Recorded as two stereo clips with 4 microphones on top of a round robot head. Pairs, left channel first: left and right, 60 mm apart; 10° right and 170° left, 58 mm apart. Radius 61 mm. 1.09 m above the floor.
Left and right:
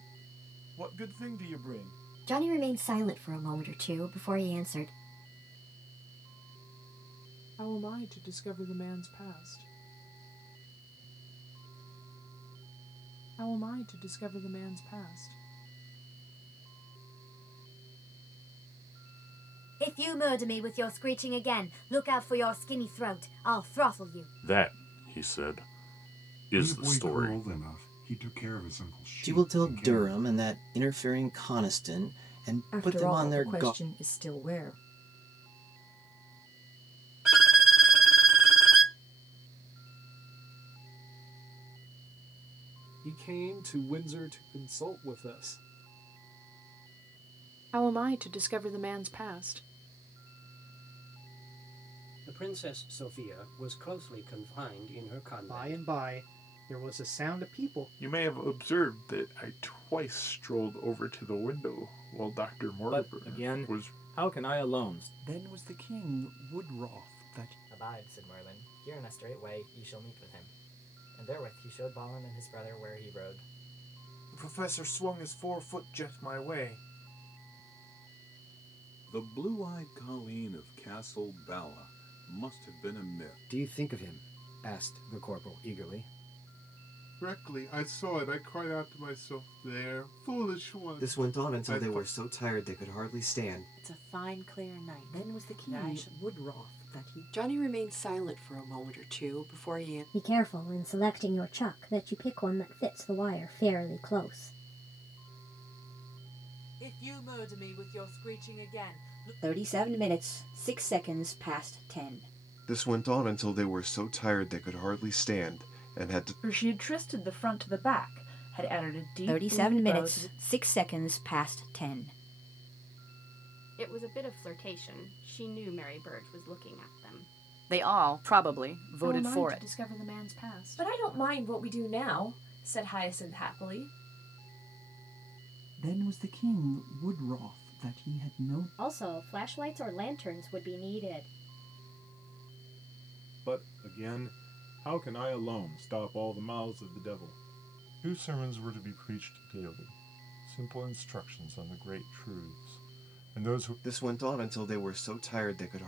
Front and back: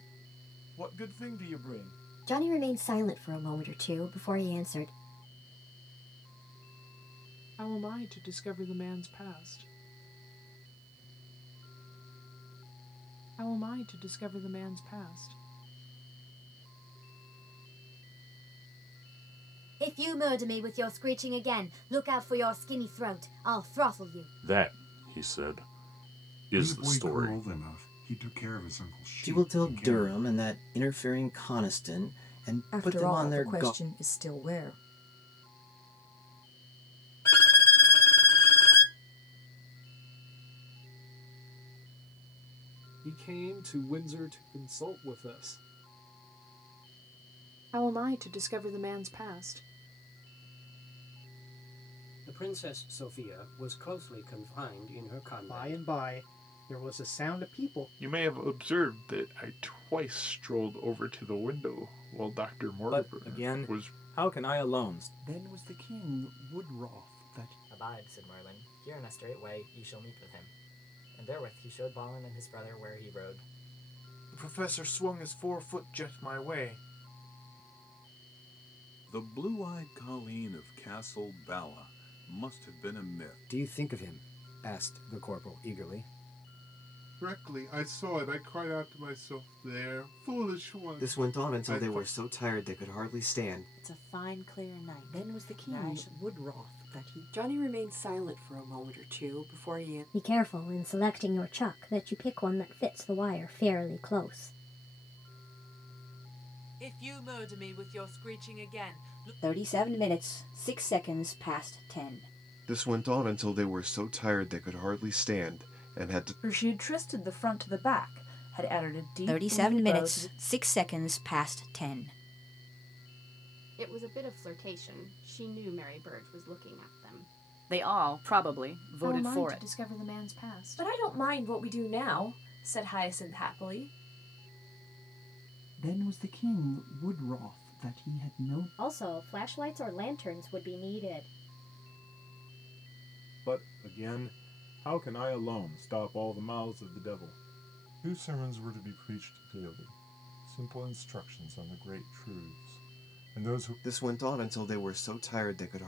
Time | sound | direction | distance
0.8 | a man speaking | 50° right | 1.0 m
2.3 | a woman speaking | 35° right | 1.4 m
7.6 | a woman speaking | 65° left | 1.0 m
13.4 | a woman speaking | 55° left | 0.6 m
19.8 | a woman speaking | 145° left | 0.8 m
24.4 | a man speaking | 140° left | 0.6 m
26.6 | a man speaking | 35° left | 1.7 m
29.2 | a man speaking | 65° right | 0.8 m
32.7 | a woman speaking | 25° left | 0.8 m
37.2 | a violin | 15° right | 0.6 m
43.0 | a man speaking | 130° right | 0.8 m
47.7 | a woman speaking | 155° right | 0.7 m
52.3 | a man speaking | 20° left | 1.5 m
55.5 | a man speaking | 40° right | 0.7 m
58.0 | a man speaking | 110° left | 0.8 m
62.9 | a man speaking | 30° left | 0.6 m
65.2 | a woman speaking | 140° right | 0.7 m
67.7 | a man speaking | 35° left | 1.4 m
74.3 | a man speaking | 50° left | 1.2 m
79.1 | a man speaking | 40° left | 0.8 m
83.5 | a man speaking | 30° left | 0.7 m
87.2 | a man speaking | 125° left | 0.9 m
91.0 | a man speaking | 45° left | 1.6 m
93.8 | a woman speaking | 5° left | 1.0 m
95.1 | a woman speaking | 90° left | 1.1 m
97.3 | a woman speaking | 170° left | 0.8 m
100.1 | a woman speaking | 50° left | 0.7 m
106.8 | a woman speaking | 80° left | 1.1 m
109.4 | a woman speaking | 20° right | 1.0 m
112.7 | a man speaking | 140° left | 0.6 m
116.4 | a woman speaking | 25° left | 1.2 m
119.3 | a woman speaking | 75° left | 0.6 m
123.8 | a woman speaking | 155° left | 0.8 m
127.7 | a man speaking | 135° right | 0.5 m
129.0 | a woman speaking | 20° left | 1.4 m
130.8 | a woman speaking | 30° left | 1.6 m
135.8 | a woman speaking | 50° right | 1.1 m
138.8 | a woman speaking | 5° right | 1.0 m
143.5 | a man speaking | straight ahead | 0.6 m
148.0 | a man speaking | 150° right | 0.9 m
153.8 | a man speaking | 10° left | 0.8 m